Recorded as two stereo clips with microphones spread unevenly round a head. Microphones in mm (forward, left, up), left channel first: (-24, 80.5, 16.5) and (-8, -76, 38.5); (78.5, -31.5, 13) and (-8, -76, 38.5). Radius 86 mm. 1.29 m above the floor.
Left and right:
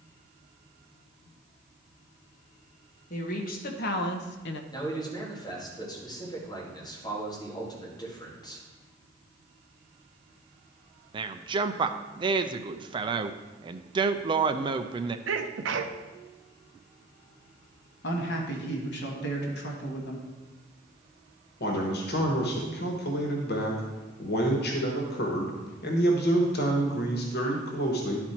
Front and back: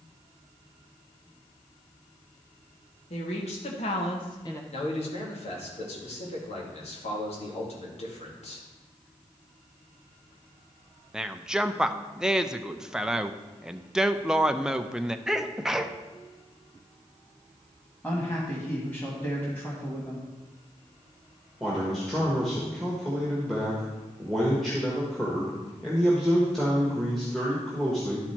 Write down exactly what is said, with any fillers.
They reached the palace in a Now it is manifest that specific likeness follows the ultimate difference. Now jump up, there's a good fellow, and don't lie moping there. Unhappy he who shall dare to trifle with them. Longinus Charnus has calculated back when it should have occurred, and he observed time in Greece very closely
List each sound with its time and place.
3.1 s a woman speaking: 50° left, 1.5 m; by 4.6 s 100° left, 0.7 m
4.7 s a man speaking: 30° left, 2 m
11.1 s a man speaking: 45° right, 0.5 m
15.3 s a sneeze: 70° right, 0.7 m
18.0 s a man speaking: 110° left, 1.6 m
21.6 s a man speaking: 115° left, 1.3 m